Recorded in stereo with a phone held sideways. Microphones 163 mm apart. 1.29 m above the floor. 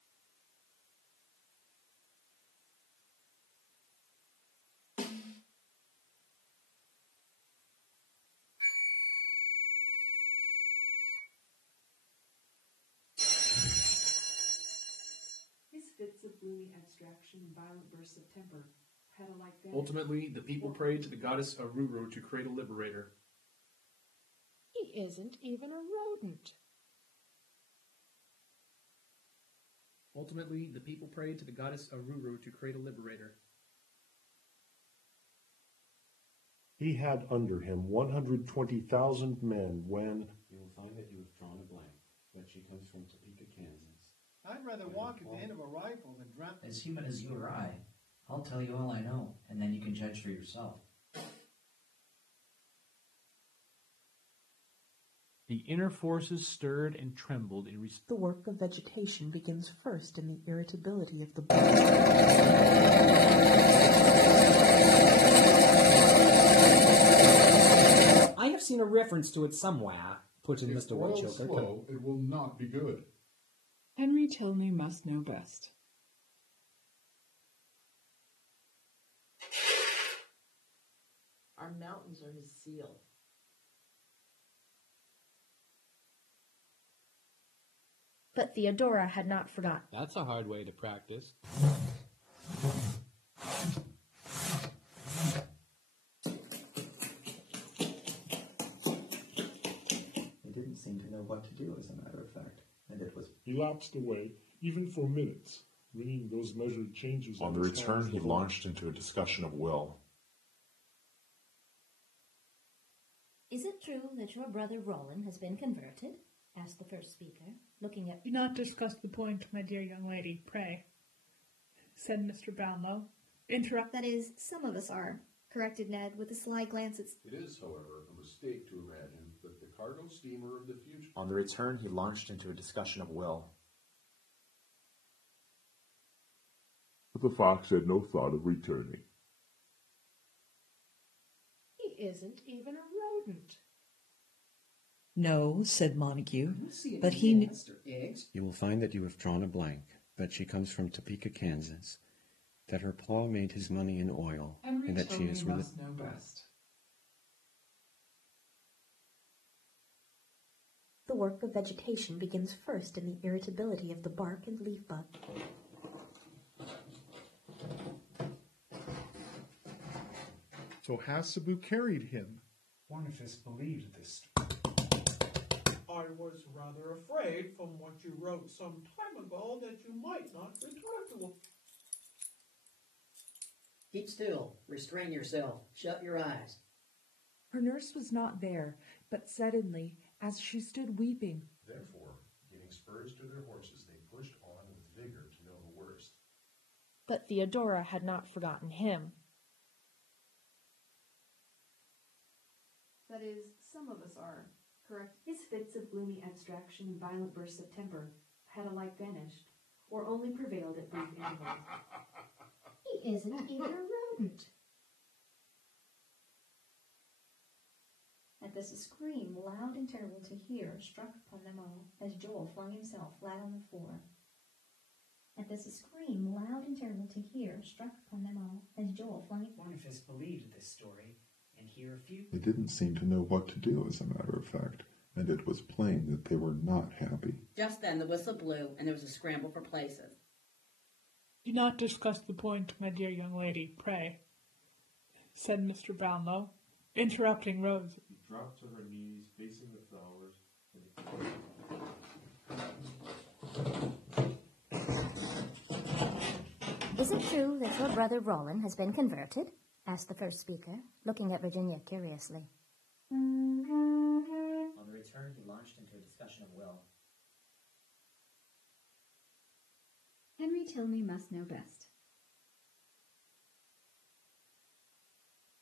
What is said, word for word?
Fits of gloomy abstraction and violent bursts of temper had a like that. Ultimately, the people prayed to the goddess Aruru to create a liberator. He isn't even a rodent. Ultimately, the people prayed to the goddess Aruru to create a liberator. He had under him one hundred twenty thousand men when... You will find that you have drawn a blank, but she comes from Topeka, Kansas. I'd rather walk at the end of a rifle than drown. As human as you or I, I'll tell you all I know, and then you can judge for yourself. The inner forces stirred and trembled in response. The work of vegetation begins first in the irritability of the body. I have seen a reference to it somewhere, put in Mister Whitechoker. If slow, it will not be good. Henry Tilney must know best. Our mountains are his seal. But Theodora had not forgotten. That's a hard way to practice. He didn't seem to know what to do, as a matter of fact. And it was... He lapsed away, even for minutes, ringing those measured changes. On the return, he launched into a discussion of will. Is it true that your brother Roland has been converted? Asked the first speaker, looking at... Do not discuss the point, my dear young lady, pray, said Mister Brownlow. Interrupt... That is, some of us are, corrected Ned, with a sly glance at... It is, however, a mistake to imagine that the cargo steamer of the future... On the return, he launched into a discussion of will. But the fox had no thought of returning. He isn't even a rodent. No, said Montague, but he knew... You will find that you have drawn a blank, but she comes from Topeka, Kansas, that her paw made his money in oil, Henry and that Tony she is... must know best. The work of vegetation begins first in the irritability of the bark and leaf bud. So Hassebu carried him. Boniface believed this. I was rather afraid from what you wrote some time ago that you might not return to it. Keep still. Restrain yourself. Shut your eyes. Her nurse was not there, but suddenly, as she stood weeping. Therefore, giving spurs to their horses, they pushed on with vigor to know the worst. But Theodora had not forgotten him. That is, some of us are, correct? His fits of gloomy abstraction and violent bursts of temper had alike vanished, or only prevailed at brief intervals. He isn't even a rodent. At this, a scream, loud and terrible to hear, struck upon them all, as Joel flung himself flat on the floor. At this, a scream, loud and terrible to hear, struck upon them all, as Joel flung himself. Boniface believed this story, and he refused. They didn't seem to know what to do, as a matter of fact, and it was plain that they were not happy. Just then the whistle blew, and there was a scramble for places. Do not discuss the point, my dear young lady, pray, said Mister Brownlow, interrupting Rose. He dropped to her knees, facing the flowers. Is it true that your brother Roland has been converted? Asked the first speaker, looking at Virginia curiously. On the return, he launched into a discussion of will. Henry Tilney must know best.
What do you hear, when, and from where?
5.0 s a snare drum: 55° left (ahead or behind), 2 m
8.6 s a flute: 35° right (ahead or behind), 1.5 m
13.2 s a bell: 65° right (ahead or behind), 2.5 m
15.7 s a woman speaking: 60° left (ahead or behind), 4.5 m
19.7 s a man speaking: 65° right (ahead or behind), 1.7 m
24.8 s a woman speaking: 35° right (ahead or behind), 0.7 m
30.1 s a man speaking: 85° left, 0.7 m
36.8 s a man speaking: 60° right (ahead or behind), 1.1 m
40.5 s a man speaking: 40° left (ahead or behind), 4.5 m
44.4 s a man speaking: 55° right (ahead or behind), 1.7 m
46.6 s a man speaking: 30° left (ahead or behind), 7 m
51.1 s a snare drum: 65° right (ahead or behind), 4 m
55.5 s a man speaking: 10° right (ahead or behind), 0.5 m
58.1 s a woman speaking: 25° right (ahead or behind), 1.0 m
61.5 s a drill: 75° left (ahead or behind), 0.8 m
68.4 s a man speaking: 35° right (ahead or behind), 0.7 m
70.7 s a man speaking: 60° right (ahead or behind), 3 m
74.0 s a woman speaking: 45° right (ahead or behind), 0.7 m
79.4 s crushing: 55° left (ahead or behind), 5 m
81.6 s a woman speaking: 5° left (ahead or behind), 3.5 m
88.4 s a woman speaking: 55° left (ahead or behind), 0.7 m
89.9 s a man speaking: 40° right (ahead or behind), 0.5 m
91.4 s a whoosh: centre (ahead or behind), 1.3 m
96.2 s running footsteps: 25° right (ahead or behind), 2.5 m; by 100.3 s 50° left (ahead or behind), 2 m
100.4 s a man speaking: 30° left (ahead or behind), 5 m
103.5 s a man speaking: 40° left (ahead or behind), 1.3 m
107.4 s a man speaking: 40° right (ahead or behind), 1.5 m
113.5 s a woman speaking: 50° right (ahead or behind), 1.3 m
118.2 s a woman speaking: 60° right (ahead or behind), 0.7 m
123.9 s a woman speaking: 60° right (ahead or behind), 1.0 m
127.2 s a man speaking: 35° left (ahead or behind), 4.5 m
131.2 s a man speaking: 30° right (ahead or behind), 1.2 m
137.2 s a man speaking: 25° left (ahead or behind), 0.5 m
141.8 s a woman speaking: 50° right (ahead or behind), 1.8 m
145.2 s a woman speaking: 50° left (ahead or behind), 0.7 m
146.5 s a man speaking: 85° left, 2.5 m
148.3 s a man speaking: 65° left (ahead or behind), 0.5 m
154.6 s a woman speaking: 30° left (ahead or behind), 6.5 m
161.1 s a woman speaking: 20° right (ahead or behind), 1.2 m
165.1 s footsteps: 5° right (ahead or behind), 1.5 m; by 170.7 s 65° right (ahead or behind), 3 m
170.8 s a man speaking: 75° left (ahead or behind), 0.7 m
172.9 s a man speaking: 50° right (ahead or behind), 5 m
174.4 s a clap: 30° left (ahead or behind), 1.0 m
175.9 s a woman speaking: 50° left (ahead or behind), 5.5 m
180.3 s keys jangling: 50° right (ahead or behind), 1.6 m
183.9 s a man speaking: 75° right (ahead or behind), 3.5 m
187.5 s a woman speaking: 70° left (ahead or behind), 0.9 m
191.6 s a man speaking: 35° left (ahead or behind), 6.5 m
197.1 s a woman speaking: 40° left (ahead or behind), 0.5 m
203.1 s a woman speaking: 5° right (ahead or behind), 3 m
205.3 s a woman speaking: 80° right, 4 m
210.9 s laughter: centre (ahead or behind), 1.8 m
212.8 s a woman speaking: 25° left (ahead or behind), 6 m
218.4 s a woman speaking: 25° left (ahead or behind), 4 m
225.4 s a woman speaking: 25° left (ahead or behind), 5 m
229.6 s a man speaking: 50° left (ahead or behind), 5 m
232.3 s a man speaking: 55° left (ahead or behind), 1.3 m
237.6 s a woman speaking: 85° left, 1.8 m
241.5 s a woman speaking: 45° right (ahead or behind), 0.7 m
248.1 s a man speaking: 25° left (ahead or behind), 6.5 m
251.0 s footsteps: 15° left (ahead or behind), 4 m; by 258.0 s 50° right (ahead or behind), 2.5 m
257.0 s a woman speaking: 15° right (ahead or behind), 0.6 m
263.1 s a flute: 20° left (ahead or behind), 2.5 m
264.8 s a man speaking: 40° left (ahead or behind), 6.5 m
270.4 s a woman speaking: 70° left (ahead or behind), 1.0 m